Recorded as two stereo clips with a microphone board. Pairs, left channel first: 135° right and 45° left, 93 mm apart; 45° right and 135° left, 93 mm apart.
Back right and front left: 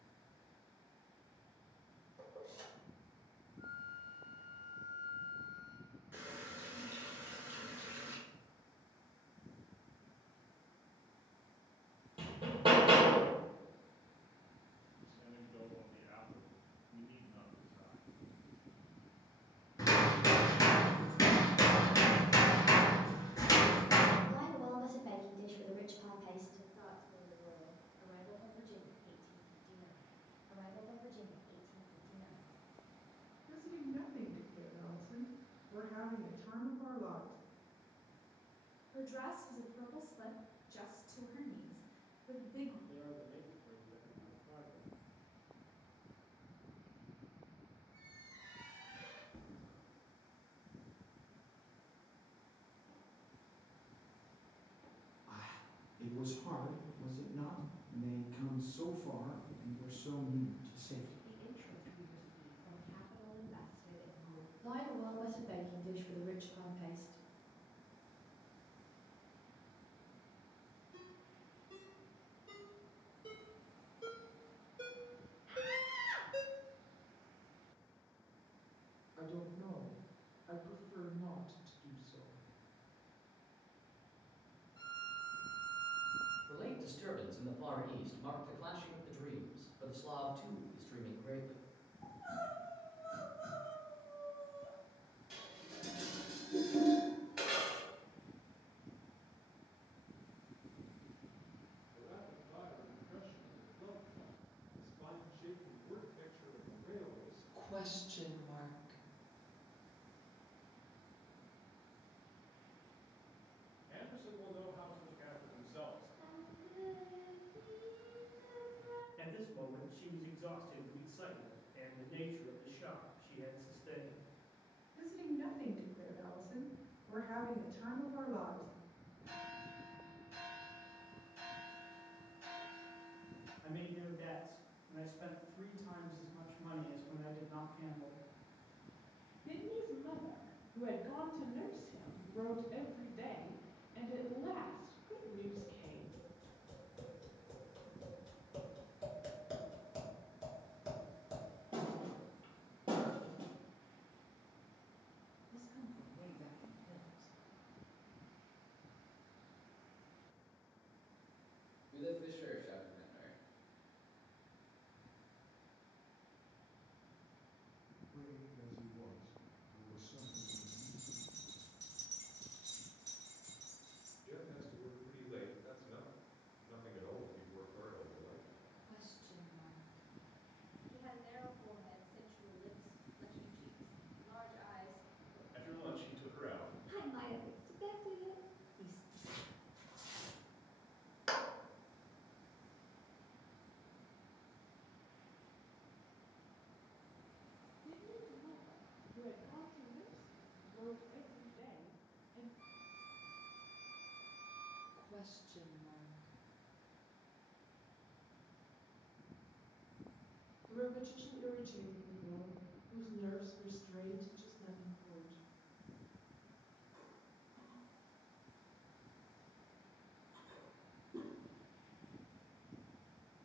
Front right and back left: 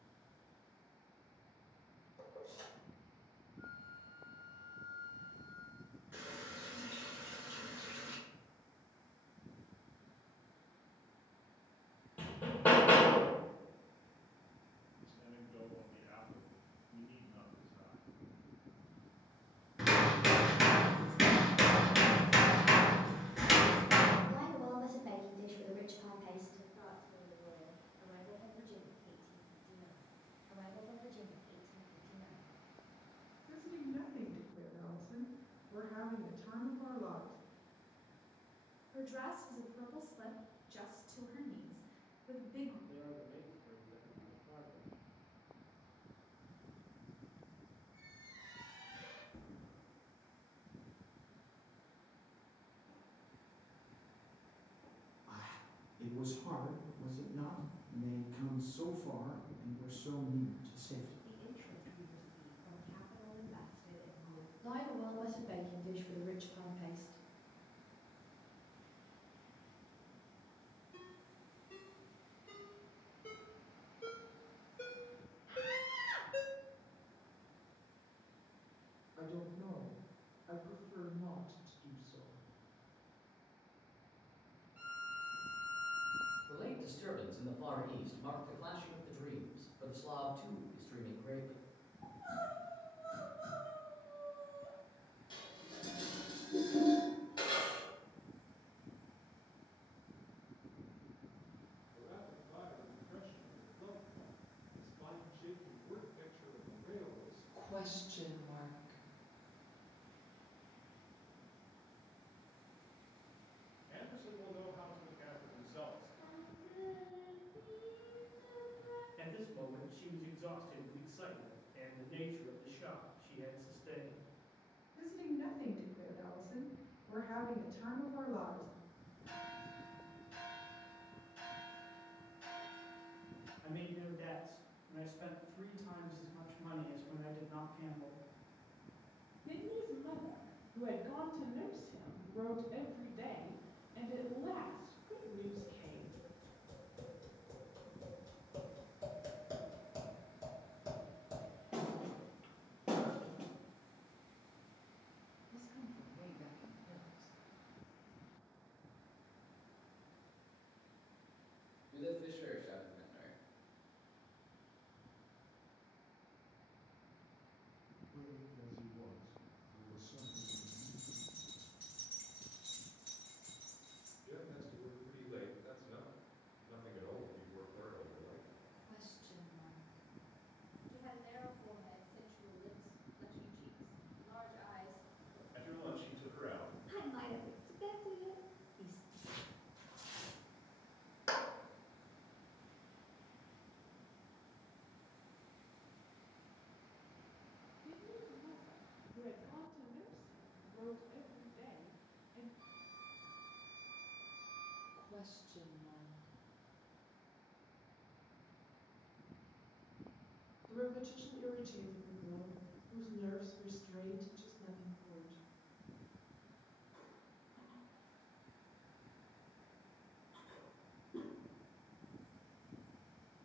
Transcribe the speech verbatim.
Anecdote on the Apple, you need not resign. Flying well got a baking dish with a rich pie paste. The thoughts were royal. Arrival from Virginia, eighteen fifty-nine. Arrival from Virginia, eighteen fifty-nine. Visiting nothing, declared Allison. We're having the time of our lives. Her dress was a purple slip just to her knees, with big... There are the maple springs that have no progress. Ah, it was hard, was it not? They'd come so far and were so near to safety. The interest we received from capital invested in gold. Flying well got a baking dish with a rich pie paste. I don't know. I prefer not to do so. The late disturbance in the Far East marked the clashing of the dreams, for the Slav too is dreaming greatly. The rapid fire impression of the club car, the spine-shaking word picture of the railways. Question mark. Anderson will know how to look after results. At this moment, she was exhausted with excitement and the nature of the shock she had sustained. Visiting nothing, declared Allison. We're having the time of our lives. I made no debts, and I spent three times as much money as when I did not gamble. Bingley's mother, who had gone to nurse him, wrote every day, and at last good news came. This come from way back in the hills. Ula Fisher, shouted Henry. Trained as he was, there was something unusual. Jeff has to work pretty late, but that's nothing. Nothing at all if you've worked hard all your life. Question mark. She had a narrow forehead, sensual lips, fleshy cheeks, large eyes. After lunch, he took her out. I might have expected it. He's... Bingley's mother, who had gone to nurse him, wrote every day, and... Question mark. The repetition irritated the girl, whose nerves were strained to snapping point.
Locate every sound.
2.2 s keys jangling: 5° left, 1.9 m
3.6 s a flute: 60° left, 1.8 m
6.1 s a running tap: 95° left, 1.0 m
12.2 s hammering: 30° left, 0.9 m
15.0 s a man speaking: 70° left, 1.2 m
19.8 s hammering: 135° right, 0.7 m
24.3 s a woman speaking: 155° right, 1.5 m
26.5 s a woman speaking: 55° right, 1.1 m
28.0 s a woman speaking: 170° right, 1.6 m
30.5 s a woman speaking: 50° left, 1.5 m
33.5 s a woman speaking: 25° left, 1.1 m
38.9 s a woman speaking: 145° right, 1.6 m
42.9 s a man speaking: 155° left, 1.4 m
47.9 s a squeak: 175° left, 1.1 m
49.3 s a thud: 65° right, 0.6 m
55.3 s a man speaking: 175° left, 1.5 m
61.2 s a woman speaking: 90° right, 1.2 m
64.6 s a woman speaking: 25° left, 1.2 m
70.9 s a ringtone: 25° left, 0.9 m
75.5 s a scream: 35° right, 1.3 m
79.2 s a woman speaking: 145° left, 1.7 m
84.8 s a violin: 155° right, 0.6 m
86.5 s a man speaking: 35° right, 1.5 m
92.0 s crying: 165° left, 2.0 m
95.3 s dishes clattering: 35° right, 1.2 m
101.9 s a man speaking: 5° left, 1.9 m
107.5 s a woman speaking: 45° right, 1.6 m
113.9 s a man speaking: straight ahead, 1.7 m
116.2 s singing: 10° right, 0.9 m
119.2 s a man speaking: 120° right, 1.5 m
125.0 s a woman speaking: 15° right, 1.9 m
129.2 s a bell: 20° left, 1.3 m
133.6 s a man speaking: 85° left, 2.0 m
139.4 s a woman speaking: 150° left, 1.7 m
145.6 s tapping: 130° left, 1.5 m
151.7 s a thud: 55° left, 1.1 m
155.5 s a woman speaking: 30° left, 1.5 m
161.9 s a man speaking: 145° right, 2.0 m
168.1 s a man speaking: 130° left, 1.7 m
170.2 s keys jangling: 65° left, 1.5 m
174.2 s a man speaking: 125° left, 1.5 m
178.7 s a woman speaking: 5° left, 1.1 m
180.9 s a woman speaking: 15° right, 1.4 m
185.5 s a man speaking: 120° left, 2.0 m
186.9 s a woman speaking: 30° left, 1.9 m
189.1 s tearing paper: 90° left, 0.9 m
191.3 s a clap: 45° right, 1.0 m
197.8 s a woman speaking: 140° right, 1.4 m
202.6 s a violin: 160° left, 0.6 m
204.9 s a woman speaking: 25° right, 1.3 m
210.7 s a woman speaking: 100° right, 1.1 m
216.9 s a toilet flushing: 20° left, 1.1 m